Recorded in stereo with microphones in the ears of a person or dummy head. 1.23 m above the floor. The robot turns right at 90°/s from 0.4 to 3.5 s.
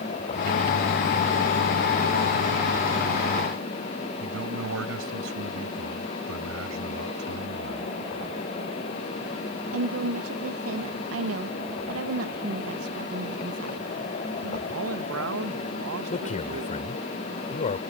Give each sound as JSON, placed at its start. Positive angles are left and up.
{"t": 4.2, "sound": "a man speaking", "side_deg": -75}
{"t": 9.7, "sound": "a woman speaking", "side_deg": -70}
{"t": 14.7, "sound": "a man speaking", "side_deg": -75}
{"t": 16.1, "sound": "a man speaking", "side_deg": 35}